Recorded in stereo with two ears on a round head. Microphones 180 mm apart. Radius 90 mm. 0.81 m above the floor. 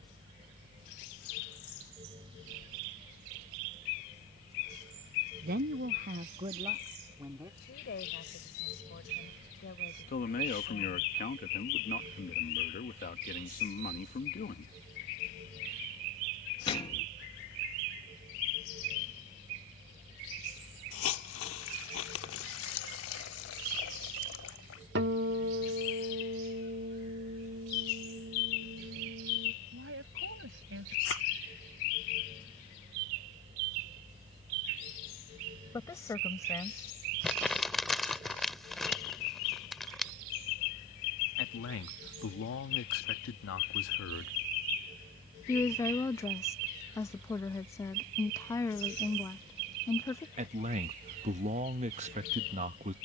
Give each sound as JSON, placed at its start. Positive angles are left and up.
{"t": 5.4, "sound": "a woman speaking", "side_deg": -45}
{"t": 7.6, "sound": "a woman speaking", "side_deg": 55}
{"t": 10.1, "sound": "a man speaking", "side_deg": 45}
{"t": 16.7, "sound": "a microwave", "side_deg": 25}
{"t": 20.9, "sound": "a hiss", "side_deg": 70}
{"t": 24.9, "sound": "a guitar", "side_deg": -60}
{"t": 29.7, "sound": "a woman speaking", "side_deg": -70}
{"t": 31.1, "sound": "a thud", "side_deg": 70}
{"t": 35.7, "sound": "a woman speaking", "side_deg": 15}
{"t": 37.2, "sound": "crumpling", "side_deg": 0}
{"t": 41.4, "sound": "a man speaking", "side_deg": 70}
{"t": 45.5, "sound": "a woman speaking", "side_deg": 15}
{"t": 50.4, "sound": "a man speaking", "side_deg": -35}